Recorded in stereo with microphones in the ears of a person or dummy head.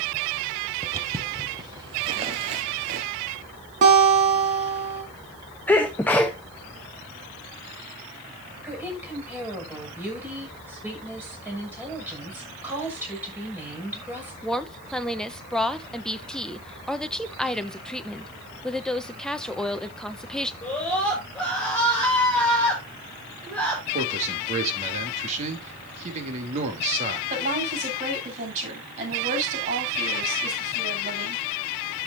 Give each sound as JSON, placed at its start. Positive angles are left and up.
{"t": 0.8, "sound": "footsteps", "side_deg": -20, "distance_m": 2.5}
{"t": 3.8, "sound": "a guitar", "side_deg": -50, "distance_m": 3.5}
{"t": 5.7, "sound": "a sneeze", "side_deg": 5, "distance_m": 0.9}
{"t": 8.6, "sound": "a woman speaking", "side_deg": -10, "distance_m": 6.0}
{"t": 14.4, "sound": "a woman speaking", "side_deg": 5, "distance_m": 1.0}
{"t": 20.6, "sound": "a scream", "side_deg": 10, "distance_m": 5.5}
{"t": 23.9, "sound": "a man speaking", "side_deg": -40, "distance_m": 3.0}
{"t": 27.3, "sound": "a woman speaking", "side_deg": -40, "distance_m": 8.0}